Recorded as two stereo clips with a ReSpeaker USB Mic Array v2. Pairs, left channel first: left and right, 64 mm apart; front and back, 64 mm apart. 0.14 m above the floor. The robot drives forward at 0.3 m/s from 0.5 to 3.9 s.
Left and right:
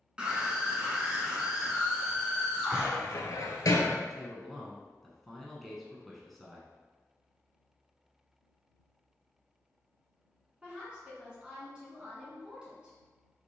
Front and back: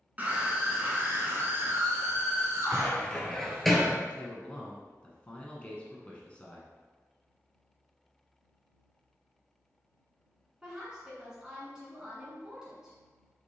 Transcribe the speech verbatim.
Once they were blown, the final gates were pushed aside. Perhaps because I'm too unimportant.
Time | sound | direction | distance
0.2 | a scream | 150° right | 1.3 m
2.7 | a cupboard door | 65° left | 0.7 m
4.1 | a man speaking | 5° left | 1.0 m
10.6 | a woman speaking | 120° right | 1.5 m